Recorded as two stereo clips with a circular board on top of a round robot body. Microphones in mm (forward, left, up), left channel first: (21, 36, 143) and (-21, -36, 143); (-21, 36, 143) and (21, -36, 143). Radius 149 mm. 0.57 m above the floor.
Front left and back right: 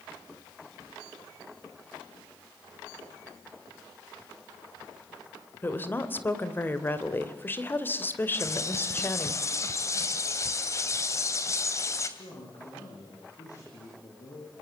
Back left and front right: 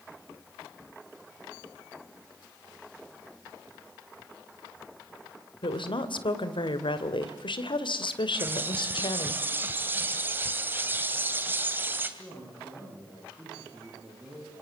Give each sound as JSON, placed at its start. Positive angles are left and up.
{"t": 5.6, "sound": "a woman speaking", "azimuth_deg": 125, "distance_m": 2.5}
{"t": 8.3, "sound": "a bird", "azimuth_deg": 5, "distance_m": 2.5}
{"t": 12.2, "sound": "a man speaking", "azimuth_deg": 20, "distance_m": 10.0}